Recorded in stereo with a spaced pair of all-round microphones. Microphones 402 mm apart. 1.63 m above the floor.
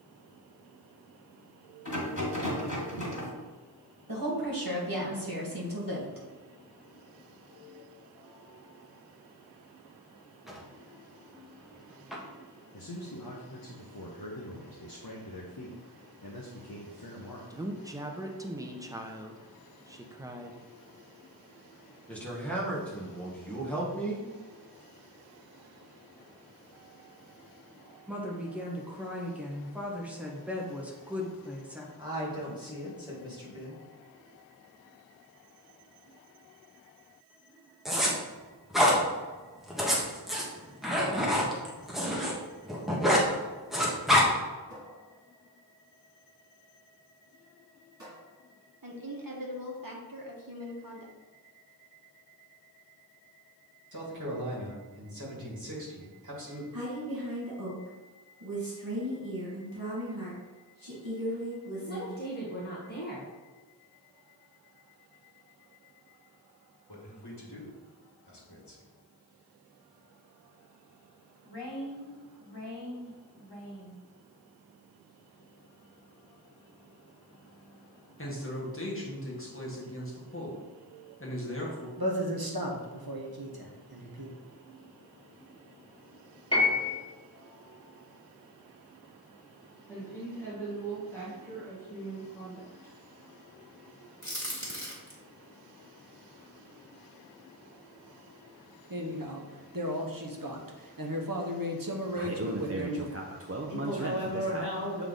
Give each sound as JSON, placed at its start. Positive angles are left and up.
{"t": 1.9, "sound": "a rattle", "side_deg": 45, "distance_m": 1.8}
{"t": 4.1, "sound": "a woman speaking", "side_deg": -55, "distance_m": 1.8}
{"t": 10.5, "sound": "a drawer", "side_deg": 0, "distance_m": 0.9}
{"t": 12.7, "sound": "a man speaking", "side_deg": 60, "distance_m": 0.8}
{"t": 17.5, "sound": "a woman speaking", "side_deg": -10, "distance_m": 0.5}
{"t": 22.1, "sound": "a man speaking", "side_deg": 5, "distance_m": 1.9}
{"t": 28.1, "sound": "a woman speaking", "side_deg": -5, "distance_m": 1.2}
{"t": 32.0, "sound": "a woman speaking", "side_deg": -10, "distance_m": 2.0}
{"t": 37.9, "sound": "a zipper", "side_deg": 0, "distance_m": 1.2}
{"t": 44.7, "sound": "a cupboard door", "side_deg": -45, "distance_m": 2.5}
{"t": 48.8, "sound": "a woman speaking", "side_deg": -55, "distance_m": 1.2}
{"t": 53.9, "sound": "a man speaking", "side_deg": -45, "distance_m": 2.0}
{"t": 56.7, "sound": "a woman speaking", "side_deg": -55, "distance_m": 2.0}
{"t": 61.8, "sound": "a woman speaking", "side_deg": 25, "distance_m": 1.3}
{"t": 66.9, "sound": "a man speaking", "side_deg": 80, "distance_m": 1.7}
{"t": 71.4, "sound": "a woman speaking", "side_deg": 85, "distance_m": 1.7}
{"t": 78.2, "sound": "a man speaking", "side_deg": 30, "distance_m": 1.5}
{"t": 82.0, "sound": "a man speaking", "side_deg": -60, "distance_m": 1.1}
{"t": 86.5, "sound": "a piano", "side_deg": 15, "distance_m": 2.5}
{"t": 89.9, "sound": "a woman speaking", "side_deg": 5, "distance_m": 2.0}
{"t": 94.2, "sound": "a crack", "side_deg": 40, "distance_m": 1.7}
{"t": 98.9, "sound": "a woman speaking", "side_deg": -55, "distance_m": 1.0}
{"t": 102.2, "sound": "a man speaking", "side_deg": -35, "distance_m": 0.5}
{"t": 103.7, "sound": "a man speaking", "side_deg": 80, "distance_m": 1.5}